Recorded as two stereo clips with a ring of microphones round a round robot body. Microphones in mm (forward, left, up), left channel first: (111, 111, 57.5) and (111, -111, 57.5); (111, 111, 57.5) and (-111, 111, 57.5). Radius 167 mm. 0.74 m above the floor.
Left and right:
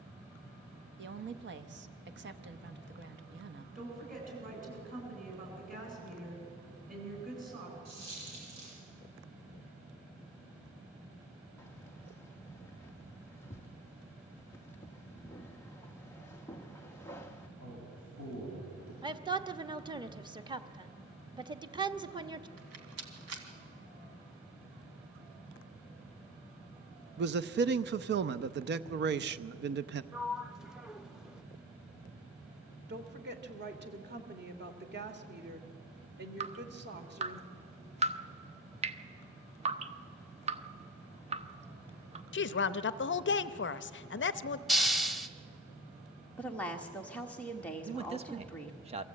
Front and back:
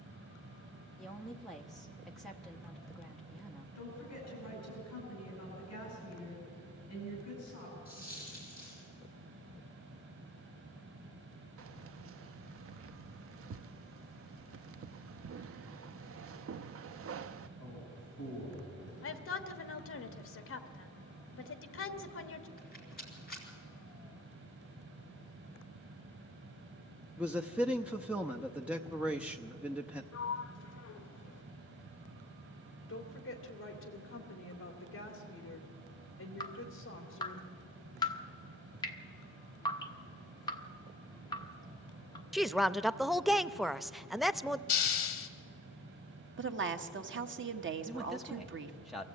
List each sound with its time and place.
1.0 s a woman speaking: 90° right, 1.0 m
3.8 s a woman speaking: 40° right, 8.5 m
7.8 s a dropped coin: 95° right, 9 m
11.6 s keys jangling: 170° left, 0.5 m
17.6 s a man speaking: 75° right, 6 m
19.0 s a woman speaking: 20° right, 1.3 m
22.6 s a rattle: 90° right, 2.5 m
27.2 s a man speaking: 95° right, 0.6 m
30.1 s a sliding door: straight ahead, 0.9 m
32.9 s a woman speaking: 45° right, 2.5 m
36.4 s dripping: 55° right, 1.0 m
42.3 s a woman speaking: 90° left, 0.7 m
44.7 s a hiss: straight ahead, 1.1 m
46.4 s a woman speaking: 175° left, 1.1 m
47.9 s a man speaking: 90° right, 0.7 m